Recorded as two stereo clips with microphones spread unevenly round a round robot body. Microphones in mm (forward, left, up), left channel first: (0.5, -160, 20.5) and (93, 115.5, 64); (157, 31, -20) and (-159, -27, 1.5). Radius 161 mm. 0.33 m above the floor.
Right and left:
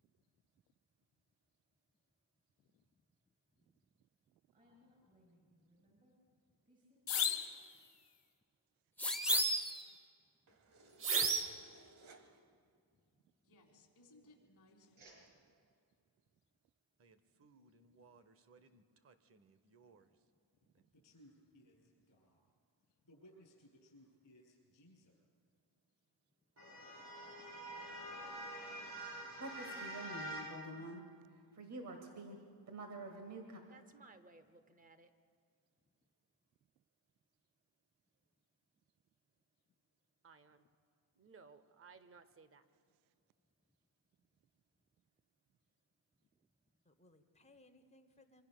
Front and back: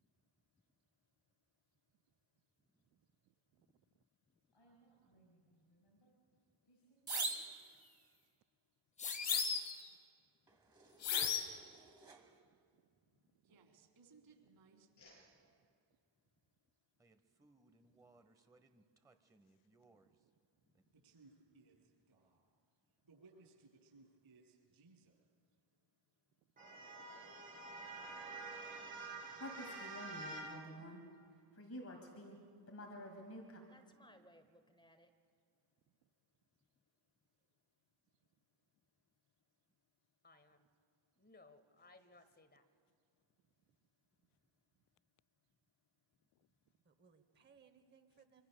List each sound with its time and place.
4.5 s a woman speaking: 10° left, 6 m
7.1 s a siren: 90° right, 2 m; by 11.5 s 30° left, 2 m
10.5 s keys jangling: 110° left, 1.8 m
13.4 s a woman speaking: 145° right, 3.5 m
15.0 s a whoosh: 60° left, 8 m
17.0 s a man speaking: 110° left, 1.1 m
20.9 s a man speaking: 145° right, 7.5 m
26.6 s a car horn: 125° left, 8 m
29.4 s a woman speaking: 45° left, 2 m
33.7 s a woman speaking: 45° left, 1.1 m
40.2 s a man speaking: 45° left, 1.2 m
46.9 s a woman speaking: 135° right, 1.4 m